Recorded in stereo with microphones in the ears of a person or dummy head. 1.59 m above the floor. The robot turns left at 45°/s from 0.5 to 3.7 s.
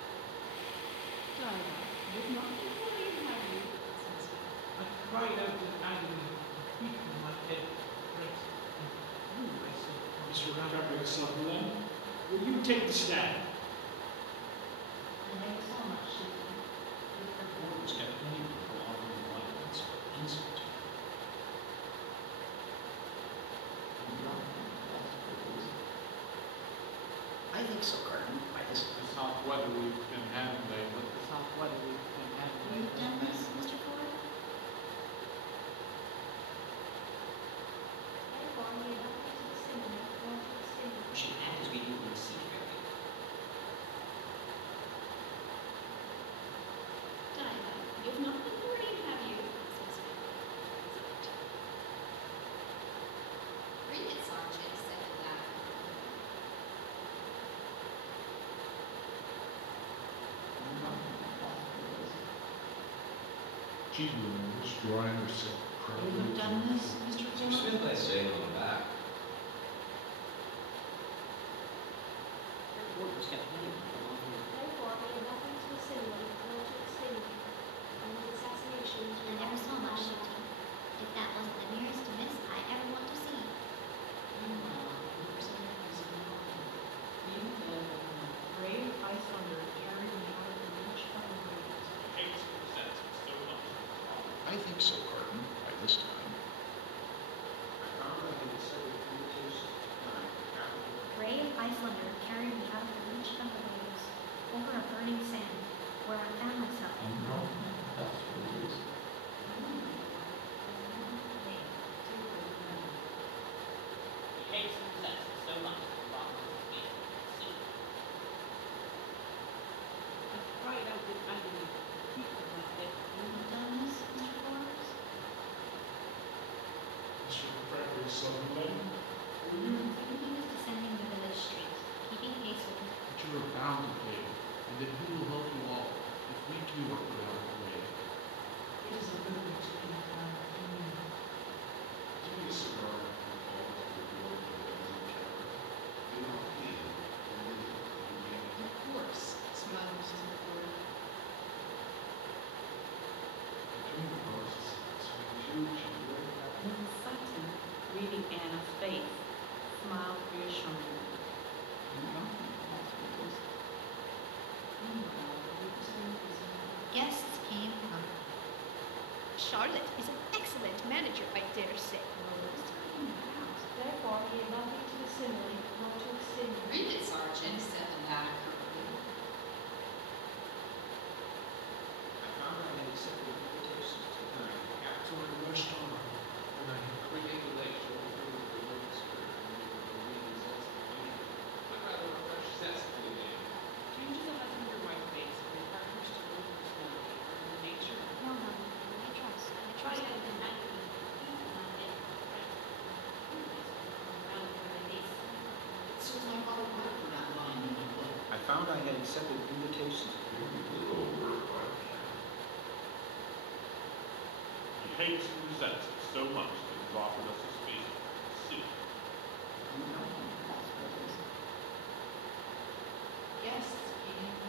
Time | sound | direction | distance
1.4 | a woman speaking | 30° left | 0.8 m
4.8 | a woman speaking | 60° right (ahead or behind) | 0.8 m
10.3 | a man speaking | 50° right (ahead or behind) | 3.5 m
15.2 | a woman speaking | 15° right (ahead or behind) | 0.9 m
17.4 | a man speaking | 5° left (ahead or behind) | 3 m
24.0 | a woman speaking | 40° right (ahead or behind) | 2.5 m
27.5 | a man speaking | 90° right | 1.7 m
29.0 | a man speaking | 10° right (ahead or behind) | 1.2 m
31.1 | a man speaking | 85° right | 0.6 m
32.6 | a woman speaking | 50° right (ahead or behind) | 1.7 m
38.3 | a woman speaking | 60° right (ahead or behind) | 1.3 m
41.1 | a man speaking | 75° right (ahead or behind) | 3 m
47.3 | a woman speaking | 30° right (ahead or behind) | 1.5 m
53.8 | a woman speaking | 70° right (ahead or behind) | 2.5 m
60.6 | a woman speaking | 65° right (ahead or behind) | 3 m
63.9 | a man speaking | 40° left (ahead or behind) | 0.9 m
66.0 | a woman speaking | 70° right (ahead or behind) | 2.0 m
67.3 | a man speaking | 65° right (ahead or behind) | 3 m
72.8 | a man speaking | 5° right (ahead or behind) | 0.9 m
74.5 | a woman speaking | 10° left (ahead or behind) | 0.9 m
79.3 | a woman speaking | 55° right (ahead or behind) | 1.4 m
84.3 | a woman speaking | 40° right (ahead or behind) | 3 m
88.4 | a woman speaking | 35° right (ahead or behind) | 1.1 m
92.0 | a man speaking | 40° right (ahead or behind) | 2.5 m
94.5 | a man speaking | 40° left (ahead or behind) | 0.8 m
97.8 | a man speaking | 75° right (ahead or behind) | 2 m
101.0 | a woman speaking | 60° right (ahead or behind) | 1.2 m
107.0 | a woman speaking | 10° left (ahead or behind) | 2 m
109.4 | a woman speaking | 70° right (ahead or behind) | 3.5 m
114.4 | a man speaking | 15° right (ahead or behind) | 2 m
120.3 | a woman speaking | 20° left (ahead or behind) | 0.6 m
123.1 | a woman speaking | 85° right | 1.9 m
127.2 | a man speaking | 70° right (ahead or behind) | 3 m
129.9 | a woman speaking | 25° left (ahead or behind) | 1.1 m
133.1 | a woman speaking | 15° left (ahead or behind) | 2 m
138.8 | a woman speaking | 15° right (ahead or behind) | 3.5 m
142.2 | a man speaking | 75° right (ahead or behind) | 4 m
148.6 | a woman speaking | 40° right (ahead or behind) | 1.3 m
153.7 | a man speaking | 25° right (ahead or behind) | 1.6 m
156.6 | a woman speaking | 5° right (ahead or behind) | 1.0 m
161.9 | a woman speaking | 40° left (ahead or behind) | 1.0 m
164.8 | a woman speaking | 50° right (ahead or behind) | 1.4 m
166.8 | a woman speaking | 70° right (ahead or behind) | 1.2 m
169.4 | a woman speaking | 55° right (ahead or behind) | 0.6 m
172.2 | a woman speaking | 60° right (ahead or behind) | 1.3 m
173.8 | a woman speaking | 30° right (ahead or behind) | 1.2 m
176.6 | a woman speaking | 55° right (ahead or behind) | 3.5 m
182.2 | a man speaking | 45° right (ahead or behind) | 1.4 m
185.0 | a man speaking | 10° right (ahead or behind) | 1.2 m
187.0 | a man speaking | 40° right (ahead or behind) | 1.3 m
193.9 | a woman speaking | 10° right (ahead or behind) | 1.3 m
198.2 | a woman speaking | 60° right (ahead or behind) | 0.7 m
199.5 | a woman speaking | 20° right (ahead or behind) | 3 m
205.9 | a man speaking | 40° right (ahead or behind) | 2.5 m
208.3 | a man speaking | 40° right (ahead or behind) | 0.8 m
210.3 | a man speaking | 65° right (ahead or behind) | 3.5 m
214.8 | a man speaking | 35° right (ahead or behind) | 0.7 m
219.7 | a woman speaking | 10° right (ahead or behind) | 1.6 m
223.3 | a woman speaking | 50° right (ahead or behind) | 3.5 m